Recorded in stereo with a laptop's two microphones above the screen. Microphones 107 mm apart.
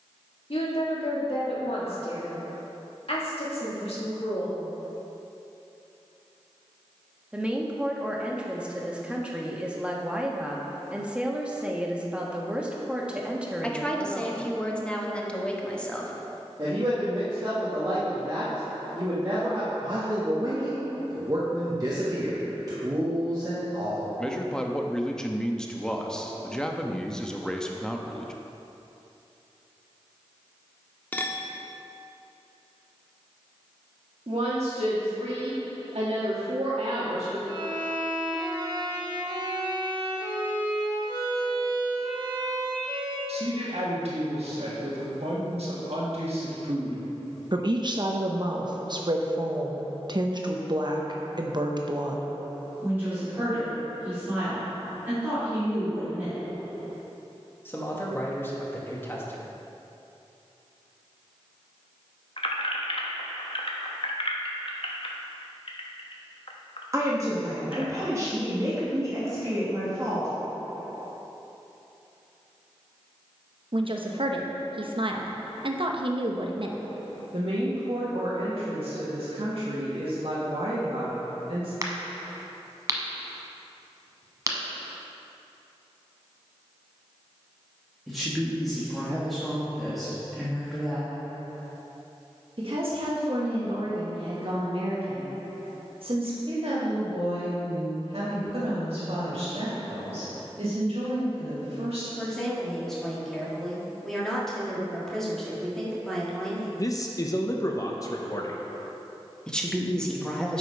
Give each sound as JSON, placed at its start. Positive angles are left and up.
{"t": 0.5, "sound": "a woman speaking", "side_deg": 65, "distance_m": 1.8}
{"t": 7.3, "sound": "a woman speaking", "side_deg": -10, "distance_m": 1.4}
{"t": 13.6, "sound": "a woman speaking", "side_deg": 10, "distance_m": 1.2}
{"t": 16.6, "sound": "a man speaking", "side_deg": -35, "distance_m": 1.4}
{"t": 19.8, "sound": "a man speaking", "side_deg": -35, "distance_m": 1.0}
{"t": 24.2, "sound": "a man speaking", "side_deg": 5, "distance_m": 0.9}
{"t": 31.1, "sound": "a clink", "side_deg": 15, "distance_m": 0.9}
{"t": 34.3, "sound": "a woman speaking", "side_deg": -75, "distance_m": 1.4}
{"t": 37.5, "sound": "a violin", "side_deg": -40, "distance_m": 0.9}
{"t": 43.3, "sound": "a man speaking", "side_deg": -75, "distance_m": 1.4}
{"t": 47.5, "sound": "a woman speaking", "side_deg": -45, "distance_m": 0.8}
{"t": 52.8, "sound": "a woman speaking", "side_deg": -20, "distance_m": 2.5}
{"t": 57.6, "sound": "a man speaking", "side_deg": 20, "distance_m": 1.7}
{"t": 62.4, "sound": "keys jangling", "side_deg": 55, "distance_m": 1.0}
{"t": 66.9, "sound": "a woman speaking", "side_deg": -30, "distance_m": 1.2}
{"t": 73.7, "sound": "a woman speaking", "side_deg": -55, "distance_m": 0.7}
{"t": 77.3, "sound": "a woman speaking", "side_deg": -60, "distance_m": 1.5}
{"t": 81.8, "sound": "a crack", "side_deg": -35, "distance_m": 1.0}
{"t": 88.1, "sound": "a woman speaking", "side_deg": 0, "distance_m": 1.0}
{"t": 92.6, "sound": "a woman speaking", "side_deg": -60, "distance_m": 1.4}
{"t": 96.5, "sound": "a woman speaking", "side_deg": -70, "distance_m": 2.0}
{"t": 102.2, "sound": "a woman speaking", "side_deg": 5, "distance_m": 1.5}
{"t": 106.8, "sound": "a man speaking", "side_deg": 35, "distance_m": 0.6}
{"t": 109.5, "sound": "a woman speaking", "side_deg": 5, "distance_m": 1.5}